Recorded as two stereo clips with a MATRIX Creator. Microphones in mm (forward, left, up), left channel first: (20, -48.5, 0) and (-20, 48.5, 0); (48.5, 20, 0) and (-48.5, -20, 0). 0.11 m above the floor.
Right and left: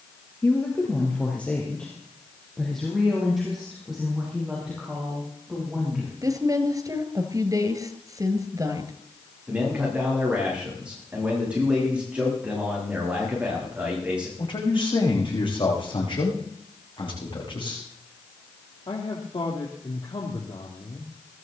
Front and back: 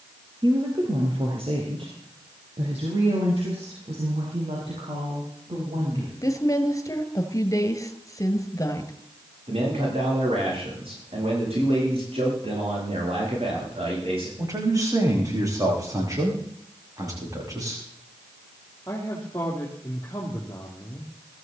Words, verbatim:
He was a good one for his age, but his real interest was in what he loved to call the wonder. This minister, a few days since, died. The men cut down their rations, and when the two ladies joked them on their lack of appetite, they said, "What are you saying to yourself, Sancho?" asked the Duchess. "I have thought it incumbent on me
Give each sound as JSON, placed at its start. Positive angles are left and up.
{"t": 0.4, "sound": "a woman speaking", "azimuth_deg": -130, "distance_m": 3.0}
{"t": 6.2, "sound": "a woman speaking", "azimuth_deg": 70, "distance_m": 1.9}
{"t": 9.5, "sound": "a man speaking", "azimuth_deg": -170, "distance_m": 9.5}
{"t": 14.4, "sound": "a man speaking", "azimuth_deg": -105, "distance_m": 9.5}
{"t": 18.9, "sound": "a man speaking", "azimuth_deg": -40, "distance_m": 3.0}